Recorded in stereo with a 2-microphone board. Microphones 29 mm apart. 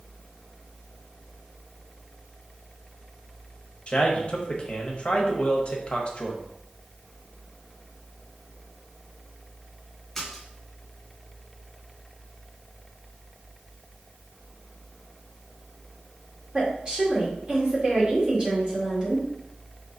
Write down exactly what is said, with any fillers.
Shaggy took the can and tried to oil Tick-Tock's joint. But surely it is a very easy journey to London.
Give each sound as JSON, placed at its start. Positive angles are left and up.
{"t": 3.9, "sound": "a man speaking", "side_deg": 35, "distance_m": 1.1}
{"t": 10.2, "sound": "a splash", "side_deg": 5, "distance_m": 2.0}
{"t": 16.5, "sound": "a woman speaking", "side_deg": -30, "distance_m": 2.0}